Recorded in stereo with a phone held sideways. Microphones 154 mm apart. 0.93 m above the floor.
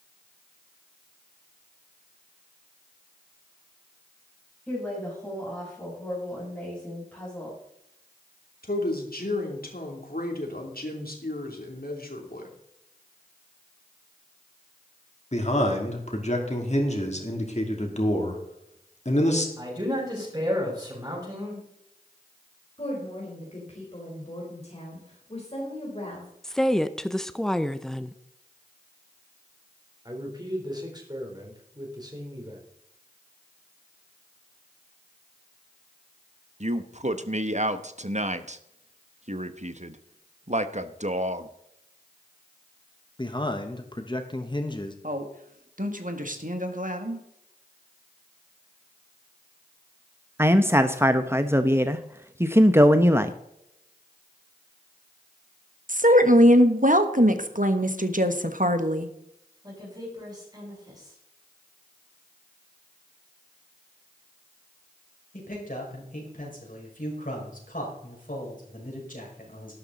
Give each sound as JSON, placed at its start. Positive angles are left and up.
{"t": 4.7, "sound": "a woman speaking", "side_deg": 5, "distance_m": 6.5}
{"t": 8.6, "sound": "a woman speaking", "side_deg": 75, "distance_m": 3.0}
{"t": 15.3, "sound": "a man speaking", "side_deg": 45, "distance_m": 2.5}
{"t": 19.6, "sound": "a man speaking", "side_deg": -25, "distance_m": 5.0}
{"t": 22.8, "sound": "a woman speaking", "side_deg": 40, "distance_m": 4.0}
{"t": 26.4, "sound": "a woman speaking", "side_deg": 5, "distance_m": 0.5}
{"t": 30.1, "sound": "a man speaking", "side_deg": -25, "distance_m": 3.5}
{"t": 36.6, "sound": "a man speaking", "side_deg": -50, "distance_m": 1.0}
{"t": 43.2, "sound": "a man speaking", "side_deg": 30, "distance_m": 1.2}
{"t": 45.0, "sound": "a man speaking", "side_deg": -60, "distance_m": 1.8}
{"t": 50.4, "sound": "a man speaking", "side_deg": -15, "distance_m": 0.7}
{"t": 55.9, "sound": "a woman speaking", "side_deg": -60, "distance_m": 1.3}
{"t": 59.6, "sound": "a woman speaking", "side_deg": -25, "distance_m": 8.0}
{"t": 65.3, "sound": "a man speaking", "side_deg": 60, "distance_m": 5.5}